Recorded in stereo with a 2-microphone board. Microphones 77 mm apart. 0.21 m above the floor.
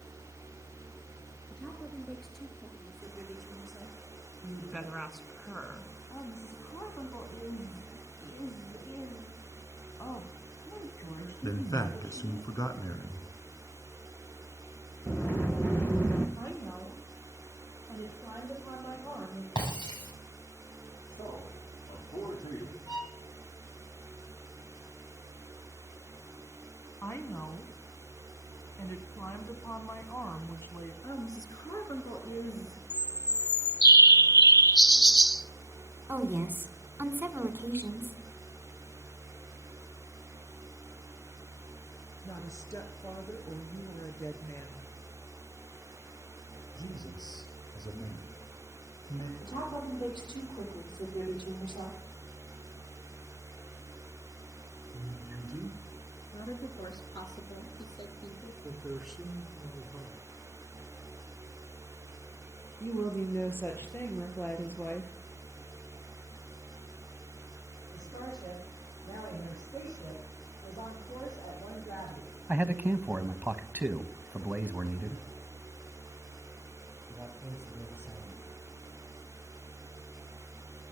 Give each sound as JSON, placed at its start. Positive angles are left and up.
{"t": 1.5, "sound": "a woman speaking", "side_deg": 10, "distance_m": 2.5}
{"t": 4.4, "sound": "a woman speaking", "side_deg": 5, "distance_m": 2.0}
{"t": 6.1, "sound": "a woman speaking", "side_deg": 40, "distance_m": 1.8}
{"t": 11.4, "sound": "a man speaking", "side_deg": 50, "distance_m": 1.8}
{"t": 15.1, "sound": "a sliding door", "side_deg": 15, "distance_m": 2.0}
{"t": 16.4, "sound": "a woman speaking", "side_deg": 35, "distance_m": 5.0}
{"t": 19.6, "sound": "breaking glass", "side_deg": 70, "distance_m": 9.0}
{"t": 21.1, "sound": "a man speaking", "side_deg": 75, "distance_m": 8.5}
{"t": 22.9, "sound": "a violin", "side_deg": 65, "distance_m": 7.0}
{"t": 27.0, "sound": "a woman speaking", "side_deg": 30, "distance_m": 1.7}
{"t": 31.0, "sound": "a woman speaking", "side_deg": 50, "distance_m": 3.0}
{"t": 32.9, "sound": "a bird", "side_deg": 55, "distance_m": 1.0}
{"t": 36.1, "sound": "a woman speaking", "side_deg": -30, "distance_m": 1.7}
{"t": 42.2, "sound": "a woman speaking", "side_deg": 40, "distance_m": 3.0}
{"t": 46.8, "sound": "a man speaking", "side_deg": 60, "distance_m": 4.0}
{"t": 49.4, "sound": "a woman speaking", "side_deg": 80, "distance_m": 8.5}
{"t": 54.9, "sound": "a man speaking", "side_deg": -10, "distance_m": 3.0}
{"t": 56.3, "sound": "a woman speaking", "side_deg": 65, "distance_m": 2.5}
{"t": 58.6, "sound": "a man speaking", "side_deg": -5, "distance_m": 3.0}
{"t": 62.8, "sound": "a woman speaking", "side_deg": 30, "distance_m": 3.5}
{"t": 67.9, "sound": "a woman speaking", "side_deg": 60, "distance_m": 8.5}
{"t": 72.5, "sound": "a man speaking", "side_deg": -20, "distance_m": 1.0}
{"t": 77.0, "sound": "a man speaking", "side_deg": -15, "distance_m": 4.0}